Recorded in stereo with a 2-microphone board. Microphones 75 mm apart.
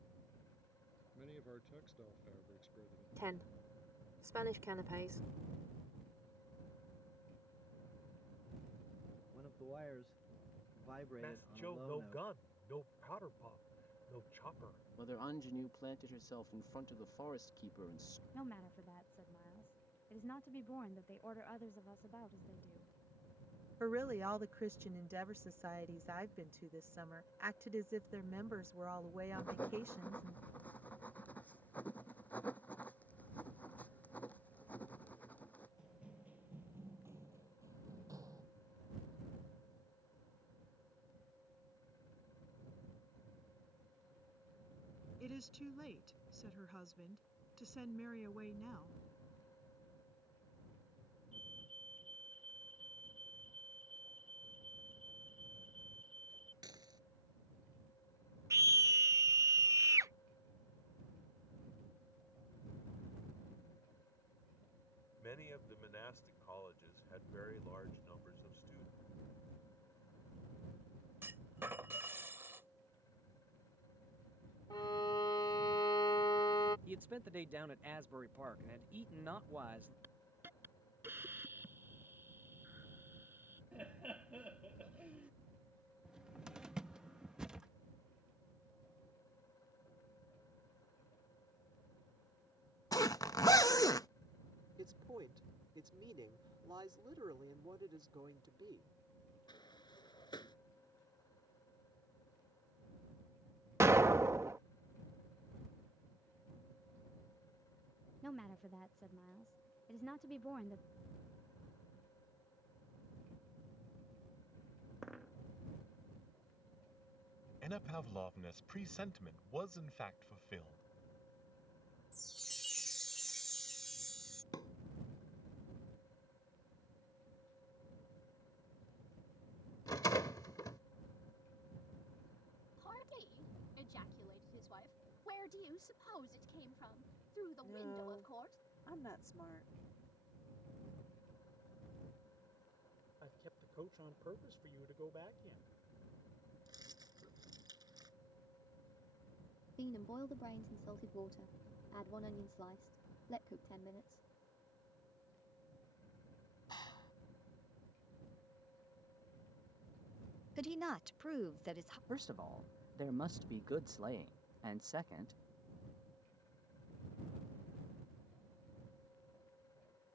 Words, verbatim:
Many of our textile fabrics bear the... ten. Spanish canapes. One of the wires vibrated Master on Joe, a low no note. Gun, no powder puff, no chopper. Mother Ingenue planted herself in front of the forest keeper and... No matter for that, said Miles. It is not to be borne that they order others of us about as they do. For really all the Christian Endeavor societies I've been to this summer acted as if their members were all away on vacations and... It is too late, said her husband, to send Mary away now. Many of the monastic colleges had very large numbers of students. He had spent the day down at Asbury Park and had eaten not wisely. Its point, its meaning, lies literally in what it is going to be. No matter for that, said Miles. It is not to be borne that... Anna Pavlovna's presentiment was in fact fulfilled. Hardly, ejaculated his wife. Where do you suppose it came from? Through the no, window, of course. I'm not smart. I've kept the coach on purpose for you to go back in. Clean and boil the brains in salted water. Add one onion sliced. Let cook ten minutes. Could he not prove that it's... First of all, there must be good sleighing. And second...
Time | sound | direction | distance
1.1 | a man speaking | 5° right (ahead or behind) | ?
3.2 | a woman speaking | 40° right (ahead or behind) | ?
9.3 | a man speaking | centre (ahead or behind) | ?
11.2 | a man speaking | 25° left (ahead or behind) | ?
15.0 | a woman speaking | 55° left (ahead or behind) | ?
18.3 | a woman speaking | 30° left (ahead or behind) | ?
23.8 | a woman speaking | 35° right (ahead or behind) | ?
29.4 | writing | 20° left (ahead or behind) | ?
35.8 | running footsteps | 10° right (ahead or behind) | ?
45.2 | a woman speaking | centre (ahead or behind) | ?
51.3 | a fire alarm | 15° left (ahead or behind) | ?
56.6 | dishes clattering | 65° right (ahead or behind) | ?
58.5 | a scream | 45° right (ahead or behind) | ?
65.2 | a man speaking | 35° left (ahead or behind) | ?
71.2 | a clunk | 30° right (ahead or behind) | ?
74.7 | a violin | 60° left (ahead or behind) | ?
76.9 | a man speaking | 25° right (ahead or behind) | ?
80.0 | a hiss | 30° right (ahead or behind) | ?
83.7 | laughter | 20° right (ahead or behind) | ?
86.0 | a cupboard door | 10° right (ahead or behind) | ?
92.9 | a zipper | 50° left (ahead or behind) | ?
94.8 | a man speaking | 75° right (ahead or behind) | ?
99.5 | a sliding door | 75° left (ahead or behind) | ?
103.8 | an explosion | 40° right (ahead or behind) | ?
108.2 | a woman speaking | 5° left (ahead or behind) | ?
115.0 | a dropped coin | 5° right (ahead or behind) | ?
117.6 | a man speaking | 10° left (ahead or behind) | ?
122.1 | a chime | 5° left (ahead or behind) | ?
124.5 | a pop | 60° left (ahead or behind) | ?
129.9 | a rattle | 55° left (ahead or behind) | ?
132.8 | a woman speaking | 60° left (ahead or behind) | ?
137.6 | a woman speaking | 45° left (ahead or behind) | ?
143.2 | a man speaking | 75° right (ahead or behind) | ?
146.7 | keys jangling | 60° right (ahead or behind) | ?
149.8 | a woman speaking | 65° left (ahead or behind) | ?
156.7 | a gunshot | 80° left | ?
160.6 | a woman speaking | 5° right (ahead or behind) | ?
162.1 | a man speaking | 60° right (ahead or behind) | ?